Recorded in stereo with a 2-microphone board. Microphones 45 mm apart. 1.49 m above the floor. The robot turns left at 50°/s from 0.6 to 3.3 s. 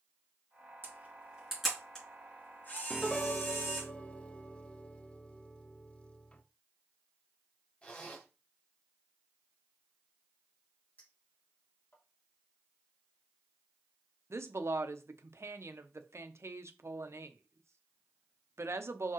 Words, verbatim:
This ballade is the companion of the Fantaisie Polonaise, but as a ballade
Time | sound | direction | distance
0.8 | a camera shutter | 45° right (ahead or behind) | 5.5 m
2.9 | a piano | 5° left (ahead or behind) | 0.6 m
7.8 | a zipper | 25° left (ahead or behind) | 3 m
11.0 | a clink | 40° left (ahead or behind) | 3 m
14.3 | a woman speaking | 65° right (ahead or behind) | 0.8 m